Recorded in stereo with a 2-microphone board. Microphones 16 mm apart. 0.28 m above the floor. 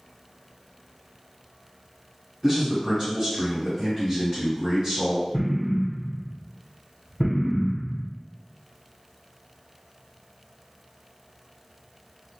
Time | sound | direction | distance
2.4 | a man speaking | 15° right (ahead or behind) | 1.6 m
5.3 | an explosion | 5° left (ahead or behind) | 1.6 m